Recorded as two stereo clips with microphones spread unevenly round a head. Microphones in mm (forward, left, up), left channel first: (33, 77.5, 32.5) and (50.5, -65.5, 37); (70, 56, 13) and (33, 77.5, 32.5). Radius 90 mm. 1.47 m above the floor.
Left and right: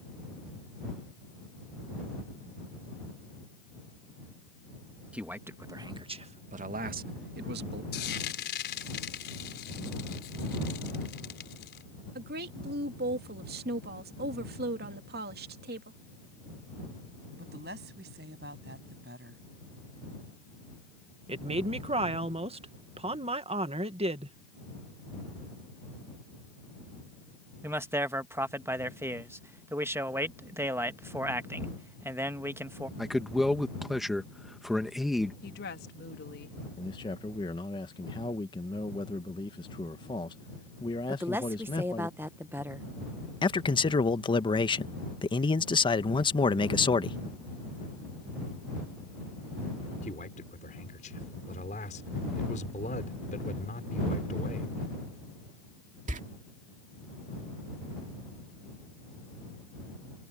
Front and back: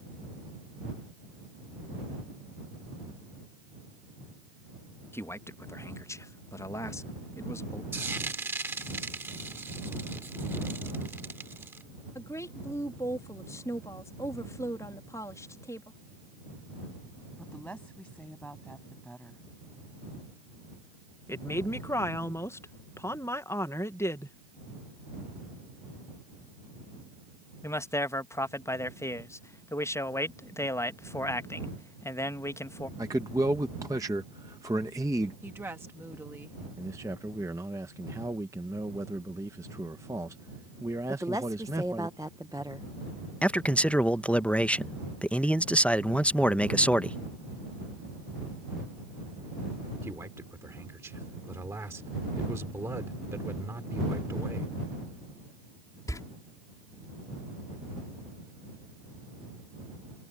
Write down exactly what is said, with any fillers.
He wiped it with her handkerchief, but alas, it was blue. A great blue bowl full of snowballs overflowed on the polished table. But the less we say about that, the better. It made me cry almost. Upon my honor, it did. We must therefore profit by their fears, but we shall await daylight before acting, and then we can form. I could dwell with pleasure for an aid. He dressed moodily. In this chapter, we are not asking how we can know whether a belief is true or false. We are asking what is meant by... The less we say about that, the better. After considerable deliberation, the Indians decided once more to make a sortie. He wiped it with her handkerchief, but alas, it was blood that would not be wiped away.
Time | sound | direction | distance
5.1 | a man speaking | straight ahead | ?
7.9 | frying | 130° left | ?
12.2 | a woman speaking | 75° right | ?
17.4 | a woman speaking | 115° right | ?
21.3 | a woman speaking | 35° right | ?
27.6 | a man speaking | 10° right | ?
33.0 | a man speaking | 170° right | ?
35.4 | a woman speaking | 115° left | ?
36.8 | a man speaking | 165° left | ?
41.1 | a woman speaking | 160° right | ?
43.4 | a man speaking | 40° left | ?
50.0 | a man speaking | 150° left | ?
56.1 | a door slam | 50° right | ?